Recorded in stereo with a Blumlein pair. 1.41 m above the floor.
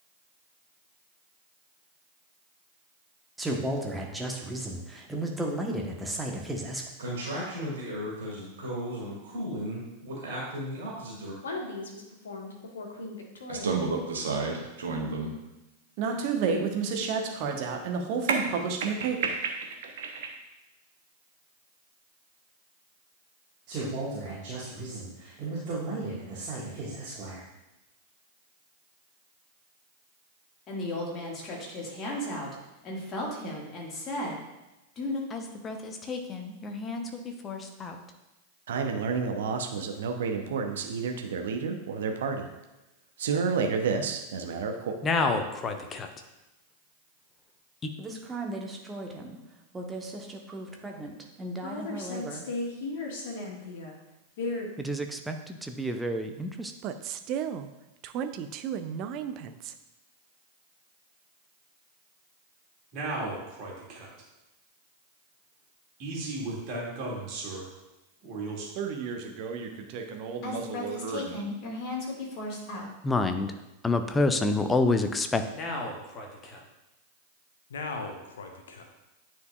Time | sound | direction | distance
3.4 | a man speaking | 5° right | 1.2 m
7.0 | a man speaking | 60° right | 2.5 m
11.4 | a woman speaking | 65° left | 1.3 m
13.5 | a man speaking | 70° right | 1.4 m
16.0 | a woman speaking | 45° right | 1.1 m
18.3 | a crack | 60° right | 0.8 m
23.7 | a man speaking | 35° right | 1.8 m
30.7 | a woman speaking | 30° left | 2.0 m
35.3 | a woman speaking | 25° left | 0.9 m
38.7 | a man speaking | 65° right | 0.9 m
45.0 | a man speaking | 25° left | 0.8 m
48.0 | a woman speaking | 15° right | 1.1 m
51.6 | a woman speaking | 50° left | 1.8 m
54.8 | a man speaking | 5° right | 0.5 m
56.8 | a woman speaking | 35° right | 0.5 m
62.9 | a man speaking | 40° right | 2.5 m
68.8 | a man speaking | 45° right | 0.9 m
70.4 | a woman speaking | 40° left | 2 m
73.0 | a woman speaking | 15° left | 0.5 m
75.5 | a man speaking | 30° left | 1.7 m
77.7 | a man speaking | 65° left | 0.8 m